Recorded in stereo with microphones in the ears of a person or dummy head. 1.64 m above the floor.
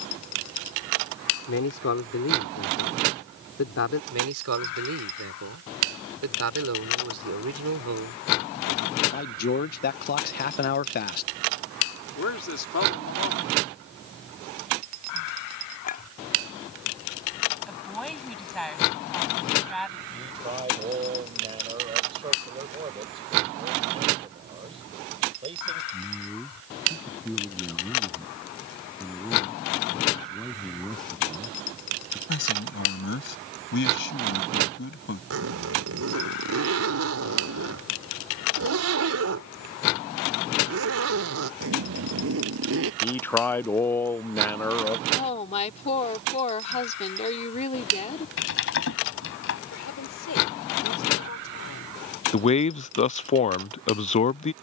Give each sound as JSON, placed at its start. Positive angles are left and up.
{"t": 1.5, "sound": "a man speaking", "side_deg": 80}
{"t": 4.1, "sound": "a man speaking", "side_deg": -90}
{"t": 9.1, "sound": "a man speaking", "side_deg": 55}
{"t": 12.2, "sound": "a man speaking", "side_deg": 80}
{"t": 15.8, "sound": "a clink", "side_deg": 50}
{"t": 17.7, "sound": "a woman speaking", "side_deg": 5}
{"t": 20.1, "sound": "a man speaking", "side_deg": -35}
{"t": 25.9, "sound": "a man speaking", "side_deg": 0}
{"t": 32.3, "sound": "a man speaking", "side_deg": 65}
{"t": 35.3, "sound": "a zipper", "side_deg": -80}
{"t": 41.6, "sound": "a zipper", "side_deg": -65}
{"t": 43.0, "sound": "a man speaking", "side_deg": 15}
{"t": 45.1, "sound": "a woman speaking", "side_deg": 30}
{"t": 48.4, "sound": "typing on a keyboard", "side_deg": 75}
{"t": 49.7, "sound": "a woman speaking", "side_deg": 85}
{"t": 52.3, "sound": "a man speaking", "side_deg": 40}